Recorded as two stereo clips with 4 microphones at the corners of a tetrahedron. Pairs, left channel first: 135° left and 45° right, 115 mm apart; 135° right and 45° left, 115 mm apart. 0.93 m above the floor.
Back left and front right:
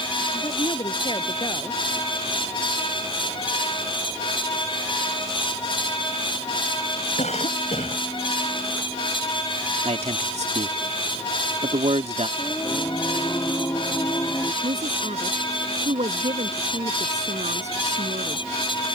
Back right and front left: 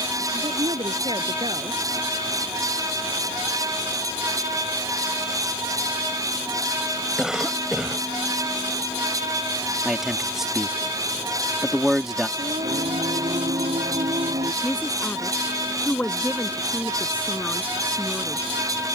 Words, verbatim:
But nobody cared to go. I attempted to speak, but the words died. Missus Abbott, who was given to primitive sounds, snorted.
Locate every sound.
0.3 s a woman speaking: 90° left
7.2 s a cough: 130° left
9.8 s a man speaking: 40° right
12.4 s singing: 75° left
14.6 s a woman speaking: 60° right